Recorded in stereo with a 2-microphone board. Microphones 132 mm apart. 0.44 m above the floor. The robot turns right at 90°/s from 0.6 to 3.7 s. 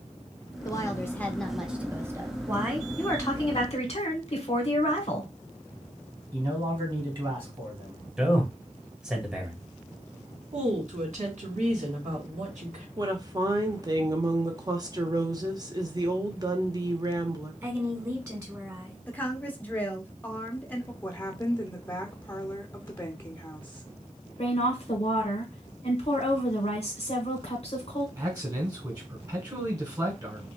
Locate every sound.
0.7 s a woman speaking: 25° left (ahead or behind), 0.9 m; by 2.4 s 25° right (ahead or behind), 0.9 m
2.5 s a woman speaking: 35° right, 1.6 m; by 5.3 s 75° left, 1.6 m
6.3 s a man speaking: 40° right (ahead or behind), 3 m
8.2 s a man speaking: 5° right (ahead or behind), 1.6 m
10.5 s a woman speaking: 70° right (ahead or behind), 2.5 m
13.0 s a woman speaking: 30° right (ahead or behind), 0.9 m
17.6 s a woman speaking: 25° right (ahead or behind), 1.6 m
19.1 s a woman speaking: 15° left (ahead or behind), 1.0 m
21.0 s a woman speaking: 15° left (ahead or behind), 0.7 m
24.4 s a woman speaking: 50° left (ahead or behind), 1.7 m
28.2 s a man speaking: 30° right (ahead or behind), 1.9 m